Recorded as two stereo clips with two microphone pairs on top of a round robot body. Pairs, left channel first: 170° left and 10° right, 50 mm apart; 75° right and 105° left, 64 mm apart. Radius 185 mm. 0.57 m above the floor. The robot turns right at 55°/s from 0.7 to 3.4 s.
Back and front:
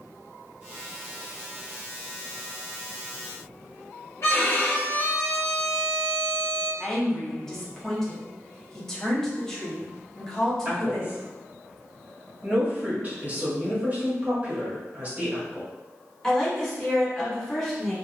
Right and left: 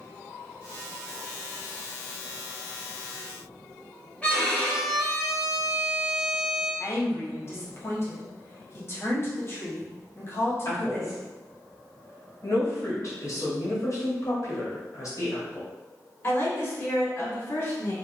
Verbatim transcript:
Angry and disappointed, he turned to the tree and called to Apples. No fruit is so universally popular as the apple. I like the spirit of the first name.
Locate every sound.
4.2 s a violin: 150° right, 0.6 m
6.8 s a woman speaking: 115° right, 1.2 m
10.7 s a woman speaking: 65° right, 1.6 m
16.2 s a woman speaking: 115° right, 1.8 m